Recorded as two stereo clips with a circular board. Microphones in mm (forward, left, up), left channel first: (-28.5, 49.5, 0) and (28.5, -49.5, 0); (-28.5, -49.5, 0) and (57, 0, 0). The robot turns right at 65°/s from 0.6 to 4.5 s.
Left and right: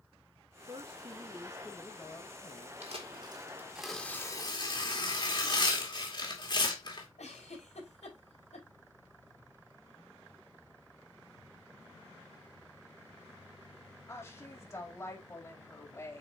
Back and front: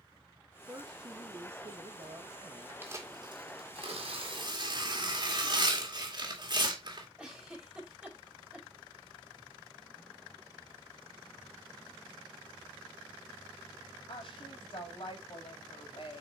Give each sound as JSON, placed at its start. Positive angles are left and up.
{"t": 0.7, "sound": "a woman speaking", "azimuth_deg": -30, "distance_m": 1.5}
{"t": 2.8, "sound": "tearing paper", "azimuth_deg": -40, "distance_m": 2.5}
{"t": 7.2, "sound": "a giggle", "azimuth_deg": 110, "distance_m": 4.5}
{"t": 14.1, "sound": "a woman speaking", "azimuth_deg": -175, "distance_m": 3.5}